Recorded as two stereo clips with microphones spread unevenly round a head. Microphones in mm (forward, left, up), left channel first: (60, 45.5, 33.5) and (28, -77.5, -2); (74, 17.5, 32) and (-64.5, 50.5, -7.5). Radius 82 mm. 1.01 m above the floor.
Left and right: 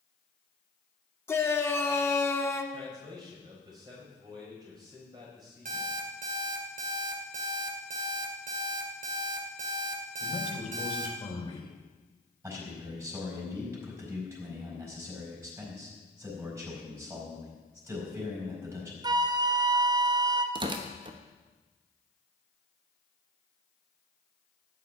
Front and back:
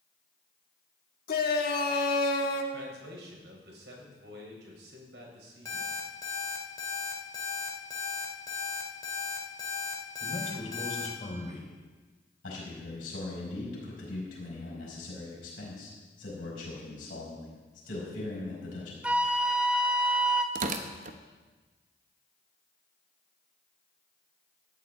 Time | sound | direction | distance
1.3 | a shout | straight ahead | 2 m
2.7 | a man speaking | 175° right | 4 m
5.7 | an alarm clock | 85° right | 2 m
10.2 | a man speaking | 30° left | 4.5 m
12.4 | a man speaking | 40° right | 5.5 m
19.0 | a flute | 125° right | 0.7 m
20.6 | tearing paper | 160° right | 1.0 m